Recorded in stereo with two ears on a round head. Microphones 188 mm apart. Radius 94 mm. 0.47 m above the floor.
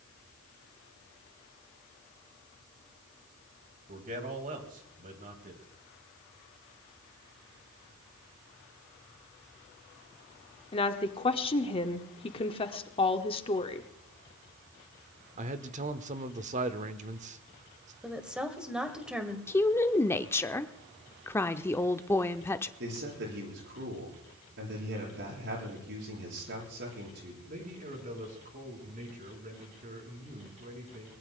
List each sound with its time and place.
3.9 s a man speaking: 40° right (ahead or behind), 3 m
10.7 s a woman speaking: 25° left (ahead or behind), 1.2 m
15.4 s a man speaking: 35° right (ahead or behind), 1.2 m
18.0 s a woman speaking: 5° right (ahead or behind), 2.0 m
19.5 s a woman speaking: 10° left (ahead or behind), 0.8 m
22.8 s a man speaking: 60° right (ahead or behind), 7.5 m
27.4 s a man speaking: 40° right (ahead or behind), 5.5 m